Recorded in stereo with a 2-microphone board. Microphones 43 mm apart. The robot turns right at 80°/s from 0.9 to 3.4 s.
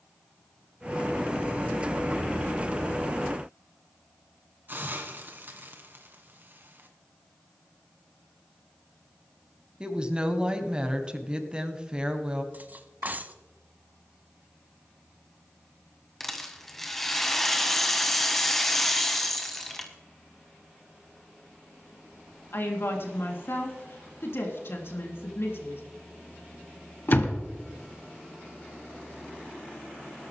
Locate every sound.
4.7 s a hiss: 50° right (ahead or behind), 1.9 m
9.8 s a woman speaking: 20° right (ahead or behind), 1.5 m
12.5 s cutlery clinking: 40° right (ahead or behind), 0.8 m
16.2 s a rattle: 5° left (ahead or behind), 1.7 m
22.5 s a woman speaking: 65° left (ahead or behind), 3 m
27.1 s a door slam: 50° left (ahead or behind), 2 m